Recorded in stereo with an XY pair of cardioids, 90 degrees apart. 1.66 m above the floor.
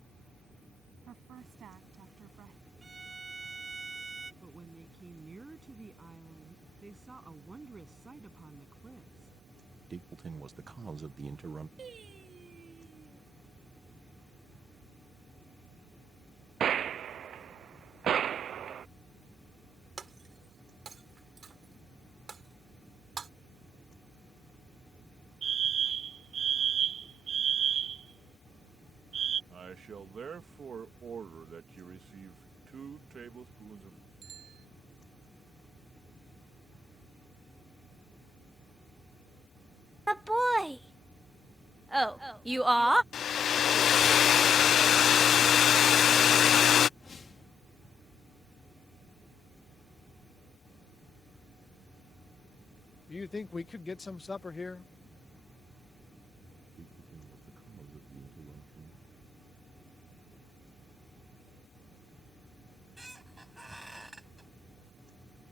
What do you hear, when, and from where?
1.1 s a woman speaking: 65° right
2.8 s a violin: 30° right
4.4 s a woman speaking: 25° right
9.9 s a man speaking: 35° right
11.8 s singing: 50° right
16.6 s a gunshot: 60° right
20.0 s breaking glass: 45° right
25.4 s a fire alarm: 60° right
29.5 s a man speaking: 50° right
34.2 s a bicycle bell: 60° right
40.1 s laughter: 5° right
43.1 s a hair dryer: 65° left
47.0 s a whoosh: 45° left
53.1 s a man speaking: 35° left
56.8 s a man speaking: 40° right
62.6 s a squeak: 10° right